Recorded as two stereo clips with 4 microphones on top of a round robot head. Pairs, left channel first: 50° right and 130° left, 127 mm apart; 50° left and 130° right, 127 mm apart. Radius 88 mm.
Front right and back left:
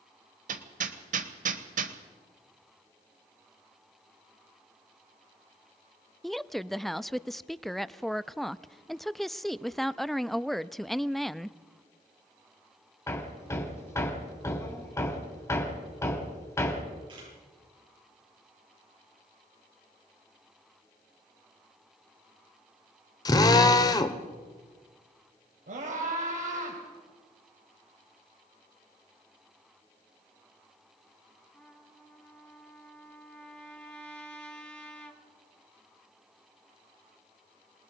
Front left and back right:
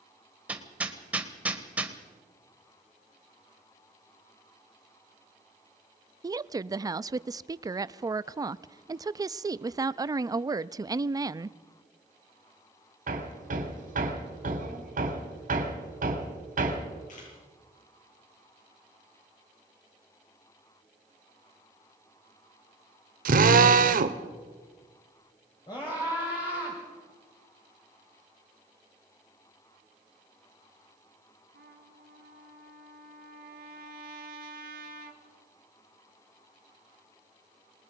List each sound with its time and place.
0.5 s hammering: 150° left, 1.4 m
6.2 s a woman speaking: 140° right, 0.5 m
13.1 s hammering: 120° right, 2.5 m
17.1 s a camera shutter: 75° left, 9.5 m
23.2 s a drill: 115° right, 1.1 m
25.7 s a scream: 110° left, 4 m
31.5 s a trumpet: 135° right, 1.6 m